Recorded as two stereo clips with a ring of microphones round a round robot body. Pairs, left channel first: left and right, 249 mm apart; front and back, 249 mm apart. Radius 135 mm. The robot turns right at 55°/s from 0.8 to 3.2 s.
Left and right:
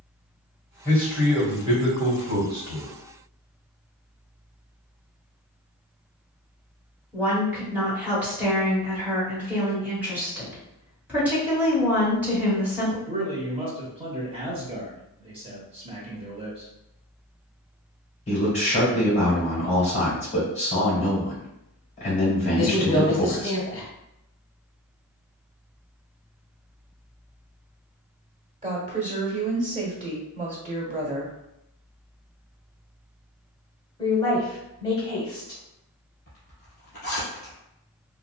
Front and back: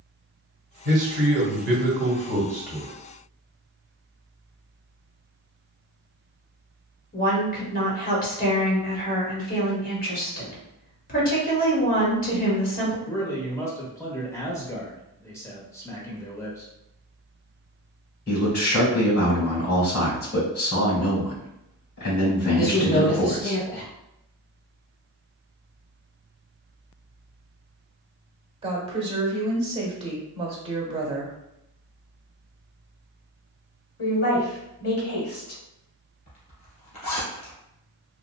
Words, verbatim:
History of Biblical Folklore. One could not help staring at her and feeling interested, particularly one to whom the simple Surely you must have plundered Asgard, they said, smacking their lips. He looked sharply about him on all sides, but saw no one, and then This vanished was into known the as the forest. Stamp God preserve you in safety, most dear brother. For your life, make haste.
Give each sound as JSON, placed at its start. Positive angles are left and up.
{"t": 0.8, "sound": "a man speaking", "azimuth_deg": 155, "distance_m": 1.6}
{"t": 7.1, "sound": "a woman speaking", "azimuth_deg": -10, "distance_m": 1.3}
{"t": 13.1, "sound": "a man speaking", "azimuth_deg": -60, "distance_m": 0.8}
{"t": 18.3, "sound": "a man speaking", "azimuth_deg": 35, "distance_m": 1.8}
{"t": 22.6, "sound": "a man speaking", "azimuth_deg": 50, "distance_m": 1.6}
{"t": 28.6, "sound": "a woman speaking", "azimuth_deg": -125, "distance_m": 1.2}
{"t": 34.0, "sound": "a woman speaking", "azimuth_deg": 20, "distance_m": 1.6}
{"t": 36.3, "sound": "a zipper", "azimuth_deg": 35, "distance_m": 1.8}